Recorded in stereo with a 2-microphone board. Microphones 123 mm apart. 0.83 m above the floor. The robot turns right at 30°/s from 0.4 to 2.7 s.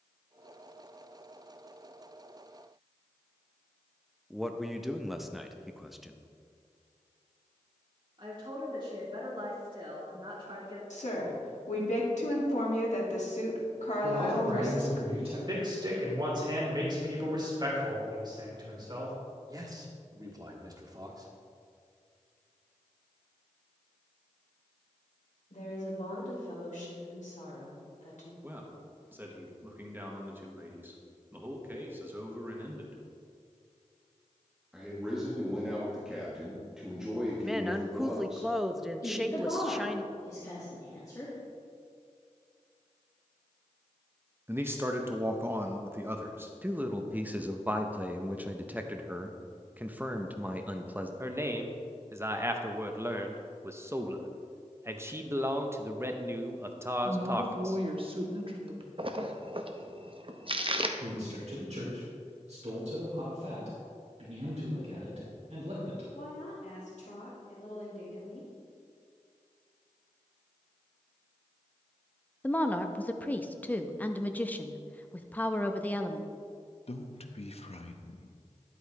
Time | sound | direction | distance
4.3 | a man speaking | centre (ahead or behind) | 0.5 m
8.2 | a woman speaking | 40° right (ahead or behind) | 2.5 m
10.9 | a woman speaking | 65° left (ahead or behind) | 1.9 m
14.0 | a man speaking | 50° right (ahead or behind) | 2 m
15.5 | a man speaking | 35° right (ahead or behind) | 2.5 m
19.5 | a man speaking | 30° right (ahead or behind) | 1.4 m
25.5 | a woman speaking | 75° left (ahead or behind) | 3 m
28.4 | a man speaking | 15° right (ahead or behind) | 1.2 m
34.7 | a man speaking | 5° right (ahead or behind) | 1.5 m
37.4 | a woman speaking | centre (ahead or behind) | 0.5 m
39.0 | a woman speaking | 25° left (ahead or behind) | 1.5 m
44.5 | a man speaking | 15° right (ahead or behind) | 0.6 m
46.6 | a man speaking | 10° right (ahead or behind) | 0.6 m
51.2 | a man speaking | 20° right (ahead or behind) | 0.6 m
57.0 | a woman speaking | 45° right (ahead or behind) | 1.3 m
59.0 | a splash | 45° right (ahead or behind) | 0.5 m
61.0 | a man speaking | 60° right (ahead or behind) | 2.5 m
66.1 | a woman speaking | 65° left (ahead or behind) | 2 m
72.4 | a woman speaking | 15° left (ahead or behind) | 0.6 m
76.9 | a man speaking | 55° left (ahead or behind) | 0.7 m